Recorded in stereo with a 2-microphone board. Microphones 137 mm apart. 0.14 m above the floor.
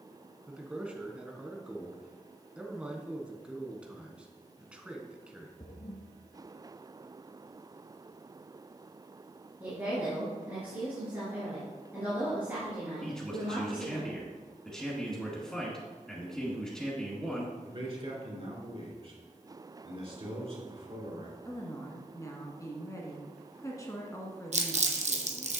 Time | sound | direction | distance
0.5 | a man speaking | 10° right (ahead or behind) | 1.1 m
5.6 | a splash | 60° left (ahead or behind) | 1.2 m
9.6 | a woman speaking | 10° right (ahead or behind) | 2.5 m
13.0 | a man speaking | 5° left (ahead or behind) | 1.3 m
17.6 | a man speaking | 45° right (ahead or behind) | 2 m
21.4 | a woman speaking | 25° left (ahead or behind) | 1.2 m
24.5 | crumpling | 60° right (ahead or behind) | 1.0 m